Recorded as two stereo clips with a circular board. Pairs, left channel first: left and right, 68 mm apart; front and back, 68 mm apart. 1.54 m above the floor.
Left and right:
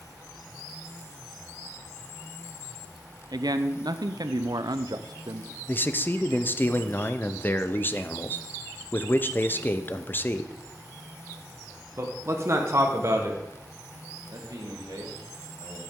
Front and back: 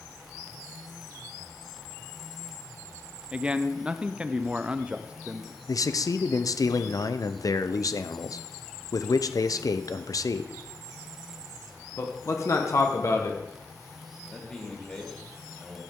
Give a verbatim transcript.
Again, nothing can be more unjust than... They succeeded in stealing nine of their loose animals, with which they escaped unperceived. But let's not talk about it. That's being invaded.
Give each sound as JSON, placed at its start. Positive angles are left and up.
{"t": 3.3, "sound": "a man speaking", "azimuth_deg": -105, "distance_m": 0.7}
{"t": 5.7, "sound": "a man speaking", "azimuth_deg": 30, "distance_m": 0.6}
{"t": 12.0, "sound": "a man speaking", "azimuth_deg": -40, "distance_m": 1.3}
{"t": 14.3, "sound": "a man speaking", "azimuth_deg": -75, "distance_m": 2.5}